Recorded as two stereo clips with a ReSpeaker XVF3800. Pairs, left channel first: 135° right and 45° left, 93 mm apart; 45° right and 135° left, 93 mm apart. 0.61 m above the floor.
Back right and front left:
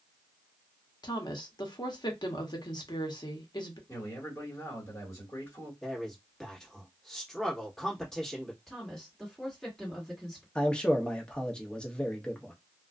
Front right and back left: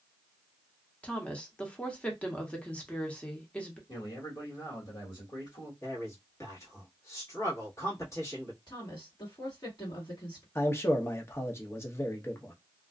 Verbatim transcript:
Thomas, the fourth victim of the conspiracy, is... Nearly everybody vowed that I was a great fool. There is battle, struggle, competition with... Thomas, the fourth victim of the conspiracy... I am sure my apology was a very good one.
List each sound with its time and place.
1.0 s a woman speaking: 115° right, 0.9 m
3.9 s a man speaking: 75° right, 1.5 m
5.8 s a man speaking: 55° right, 1.3 m
8.7 s a woman speaking: 50° right, 1.5 m
10.6 s a man speaking: 65° right, 0.6 m